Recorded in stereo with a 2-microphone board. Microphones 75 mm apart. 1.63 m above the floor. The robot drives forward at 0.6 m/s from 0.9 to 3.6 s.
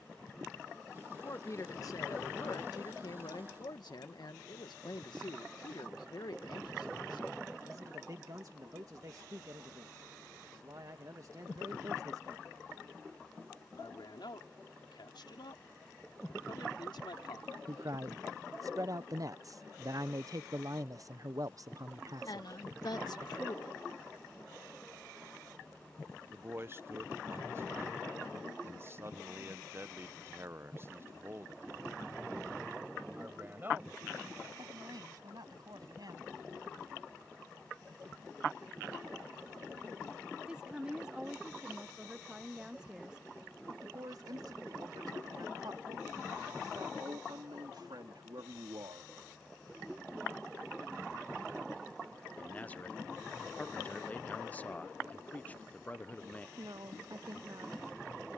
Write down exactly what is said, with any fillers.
Before Peter could say a word, Peter came running towards him, and it was plain to see that Peter was very anxious for this fight. Listen to the big guns from the boats as they speak at intervals. That's why I can understand the very words they speak. I ran out, catched him up, put him into my pocket, he cried. Spread out the nets, that I may take the lioness and her whelps upon the passage. Anna, that's cruel. The boy stood lifeless, and suddenly a deadly terror seized hold of him. I ran out. The lioness will not report again. His coming is always the signal for her trotting downstairs. The boys instantly overtook him and caught hold of him. Oh, unknown friend, whoever you are. In Nazareth, a carpenter laid down the saw and preached for the brotherhood of man. No, I think not.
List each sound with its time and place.
1.1 s a man speaking: 40° left (ahead or behind); by 7.3 s 70° left (ahead or behind)
7.6 s a man speaking: 50° right (ahead or behind)
13.8 s a man speaking: 85° left
17.7 s a man speaking: 50° right (ahead or behind)
22.2 s a woman speaking: 65° left (ahead or behind)
26.3 s a man speaking: 35° right (ahead or behind)
33.2 s a man speaking: 25° right (ahead or behind)
34.6 s a woman speaking: 60° right (ahead or behind)
40.5 s a woman speaking: 10° right (ahead or behind)
43.7 s a woman speaking: 60° right (ahead or behind)
47.0 s a man speaking: 70° right (ahead or behind)
52.4 s a man speaking: 20° left (ahead or behind)
56.6 s a woman speaking: 55° right (ahead or behind)